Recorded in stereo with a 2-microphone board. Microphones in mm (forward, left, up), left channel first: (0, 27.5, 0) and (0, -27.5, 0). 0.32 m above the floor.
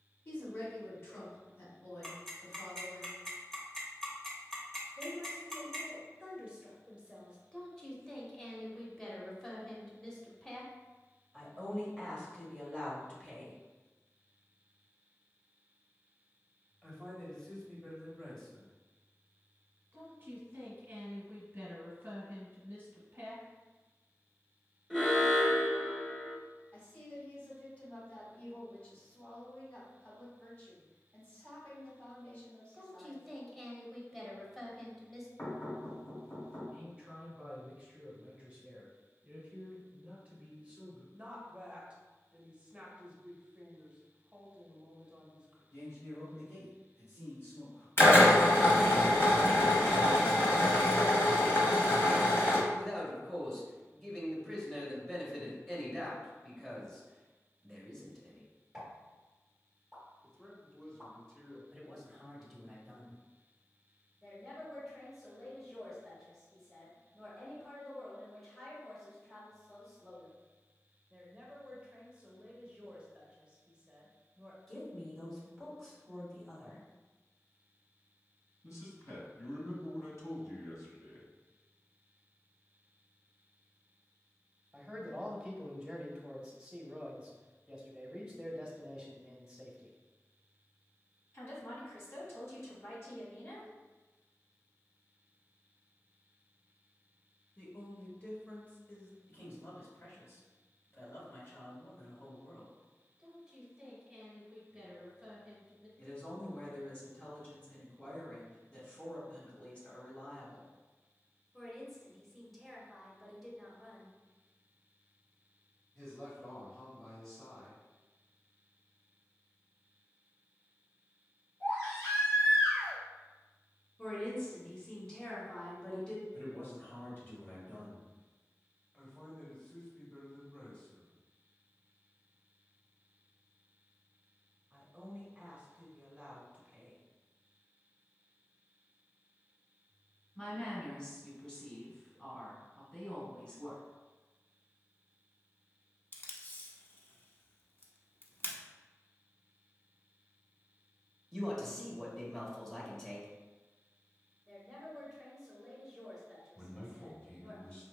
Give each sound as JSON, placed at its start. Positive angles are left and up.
{"t": 0.2, "sound": "a woman speaking", "side_deg": 50, "distance_m": 1.9}
{"t": 2.0, "sound": "ticking", "side_deg": 5, "distance_m": 0.9}
{"t": 5.0, "sound": "a woman speaking", "side_deg": -20, "distance_m": 1.0}
{"t": 7.5, "sound": "a woman speaking", "side_deg": 10, "distance_m": 0.9}
{"t": 11.3, "sound": "a woman speaking", "side_deg": 25, "distance_m": 1.5}
{"t": 16.8, "sound": "a man speaking", "side_deg": 15, "distance_m": 1.4}
{"t": 19.9, "sound": "a woman speaking", "side_deg": -40, "distance_m": 1.3}
{"t": 24.9, "sound": "an alarm", "side_deg": 10, "distance_m": 0.8}
{"t": 26.7, "sound": "a woman speaking", "side_deg": 30, "distance_m": 2.0}
{"t": 32.7, "sound": "a woman speaking", "side_deg": 0, "distance_m": 1.1}
{"t": 35.4, "sound": "knocking", "side_deg": 40, "distance_m": 1.8}
{"t": 36.7, "sound": "a man speaking", "side_deg": -25, "distance_m": 1.4}
{"t": 41.1, "sound": "a woman speaking", "side_deg": -20, "distance_m": 1.0}
{"t": 45.7, "sound": "a man speaking", "side_deg": 40, "distance_m": 1.8}
{"t": 48.0, "sound": "a drill", "side_deg": 45, "distance_m": 0.9}
{"t": 52.7, "sound": "a man speaking", "side_deg": 5, "distance_m": 1.1}
{"t": 58.7, "sound": "a pop", "side_deg": -10, "distance_m": 1.5}
{"t": 60.2, "sound": "a man speaking", "side_deg": 10, "distance_m": 0.9}
{"t": 61.7, "sound": "a man speaking", "side_deg": 5, "distance_m": 1.4}
{"t": 64.2, "sound": "a woman speaking", "side_deg": 15, "distance_m": 1.4}
{"t": 71.1, "sound": "a woman speaking", "side_deg": -20, "distance_m": 0.9}
{"t": 74.7, "sound": "a woman speaking", "side_deg": 5, "distance_m": 1.6}
{"t": 78.6, "sound": "a man speaking", "side_deg": 60, "distance_m": 1.7}
{"t": 84.7, "sound": "a man speaking", "side_deg": -5, "distance_m": 1.1}
{"t": 91.3, "sound": "a woman speaking", "side_deg": 55, "distance_m": 1.9}
{"t": 97.6, "sound": "a woman speaking", "side_deg": 25, "distance_m": 1.0}
{"t": 99.3, "sound": "a man speaking", "side_deg": 50, "distance_m": 1.7}
{"t": 103.2, "sound": "a woman speaking", "side_deg": -10, "distance_m": 1.6}
{"t": 106.0, "sound": "a woman speaking", "side_deg": 25, "distance_m": 2.0}
{"t": 111.5, "sound": "a woman speaking", "side_deg": 0, "distance_m": 1.0}
{"t": 116.0, "sound": "a man speaking", "side_deg": 10, "distance_m": 1.7}
{"t": 121.6, "sound": "a baby crying", "side_deg": 65, "distance_m": 2.0}
{"t": 124.0, "sound": "a woman speaking", "side_deg": 10, "distance_m": 0.9}
{"t": 126.3, "sound": "a man speaking", "side_deg": 40, "distance_m": 1.9}
{"t": 128.9, "sound": "a man speaking", "side_deg": 15, "distance_m": 1.0}
{"t": 134.7, "sound": "a woman speaking", "side_deg": -20, "distance_m": 1.2}
{"t": 140.3, "sound": "a woman speaking", "side_deg": 15, "distance_m": 1.2}
{"t": 146.1, "sound": "tape being pulled", "side_deg": 40, "distance_m": 0.5}
{"t": 151.3, "sound": "a man speaking", "side_deg": 5, "distance_m": 0.9}
{"t": 154.5, "sound": "a woman speaking", "side_deg": -5, "distance_m": 1.2}
{"t": 156.6, "sound": "a man speaking", "side_deg": 15, "distance_m": 1.2}